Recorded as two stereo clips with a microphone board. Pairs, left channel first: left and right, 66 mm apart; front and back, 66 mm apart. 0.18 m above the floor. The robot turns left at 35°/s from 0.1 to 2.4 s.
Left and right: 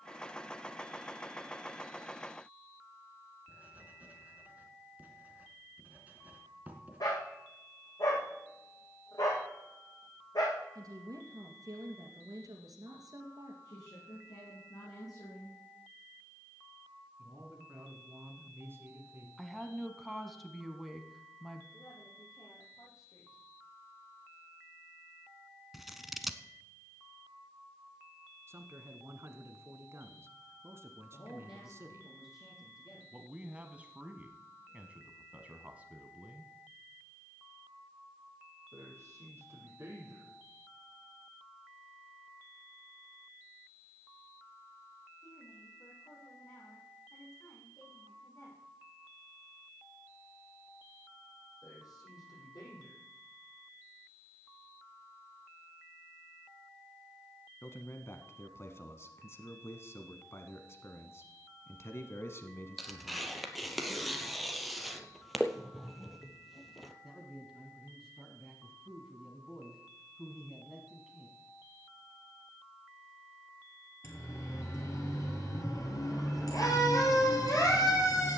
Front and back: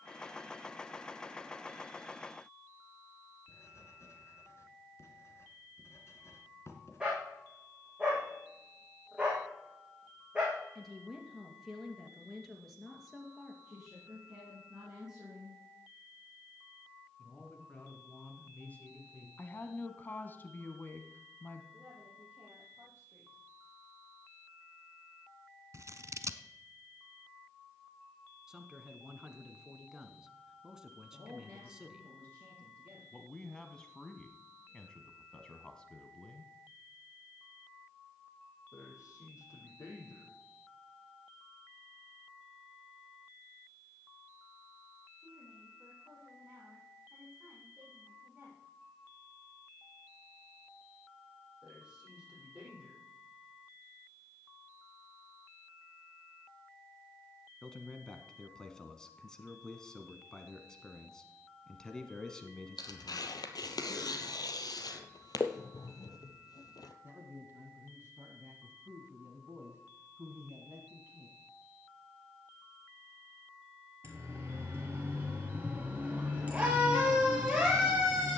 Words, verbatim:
And he went home feeling that the winter was not so harsh. She shook her head, not answering. And all the crowd of wan, emaciated faces. I had no cause to be awake. My eleven if you can at Park Street. Sumter had one hundred forty guns, most of which commanded the city. Was chanting together. What we have is free, answered the professor hospitably. There seems to be danger. He remained for a quarter of an hour, at a time gazing at Cosette. There seems to be danger. Children ran back to their playfellows, considerably sobered by their experience, and Teddy very soon made his way home. That would be the time for him to start back with food for the other boys, whom he had left in camp.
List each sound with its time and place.
3.5 s writing: 30° right, 2.5 m
7.0 s a dog barking: 105° left, 5.5 m
10.8 s a woman speaking: 90° right, 2.5 m
13.6 s a woman speaking: 100° left, 7.5 m
17.2 s a man speaking: 55° right, 1.8 m
19.4 s a woman speaking: straight ahead, 1.4 m
21.7 s a woman speaking: 120° left, 5 m
25.7 s scissors: 175° right, 0.7 m
28.5 s a man speaking: 105° right, 1.4 m
31.1 s a man speaking: 120° left, 3.5 m
33.1 s a man speaking: 60° right, 1.1 m
38.7 s a man speaking: 35° right, 5.5 m
45.2 s a woman speaking: 115° left, 9.5 m
51.6 s a man speaking: 105° left, 8 m
57.6 s a man speaking: 75° left, 1.3 m
62.8 s tearing paper: straight ahead, 1.3 m
67.0 s a man speaking: 170° right, 1.6 m
74.0 s a siren: 135° left, 3.5 m; by 78.4 s 100° left, 5 m